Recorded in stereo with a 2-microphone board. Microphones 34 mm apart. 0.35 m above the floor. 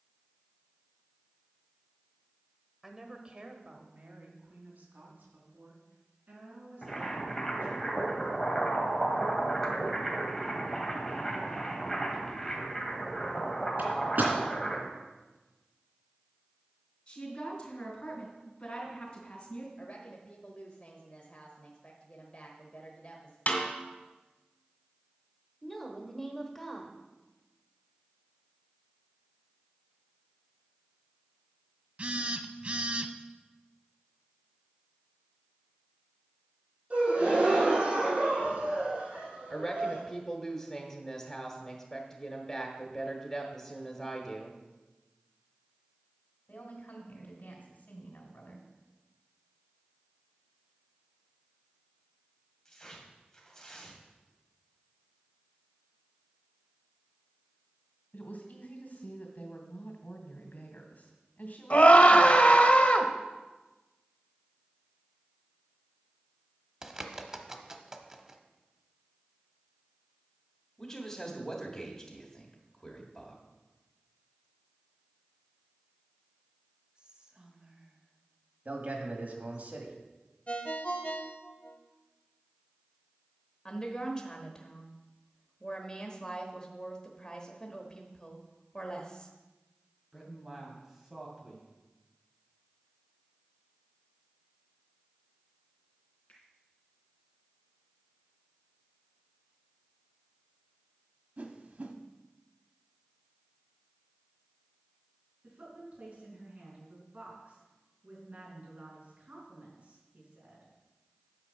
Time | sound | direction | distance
2.8 | a woman speaking | 5° right (ahead or behind) | 1.3 m
6.8 | boiling | 10° left (ahead or behind) | 2 m
13.8 | a microwave | 65° right (ahead or behind) | 2.5 m
17.1 | a woman speaking | 30° left (ahead or behind) | 3.5 m
19.8 | a woman speaking | 35° left (ahead or behind) | 1.1 m
23.5 | a snare drum | 55° left (ahead or behind) | 2 m
25.6 | a woman speaking | 10° left (ahead or behind) | 1.5 m
32.0 | a phone buzzing | 40° right (ahead or behind) | 0.6 m
36.9 | a gasp | 45° right (ahead or behind) | 5 m
39.5 | a woman speaking | 20° left (ahead or behind) | 1.3 m
46.5 | a woman speaking | 60° left (ahead or behind) | 3 m
52.6 | tearing paper | 15° left (ahead or behind) | 2.5 m
58.1 | a woman speaking | 55° left (ahead or behind) | 2.5 m
61.7 | a scream | 50° left (ahead or behind) | 1.2 m
66.8 | a bird | 15° right (ahead or behind) | 0.9 m
70.8 | a man speaking | 20° left (ahead or behind) | 1.5 m
77.0 | whispering | 30° right (ahead or behind) | 1.2 m
78.7 | a man speaking | 60° right (ahead or behind) | 2.0 m
80.5 | a ringtone | 40° left (ahead or behind) | 0.8 m
83.7 | a woman speaking | 25° left (ahead or behind) | 1.1 m
90.1 | a man speaking | 10° right (ahead or behind) | 2.5 m
96.3 | a finger snap | 45° left (ahead or behind) | 2.5 m
101.4 | a whoosh | 55° right (ahead or behind) | 1.1 m
105.4 | a woman speaking | 50° right (ahead or behind) | 4.5 m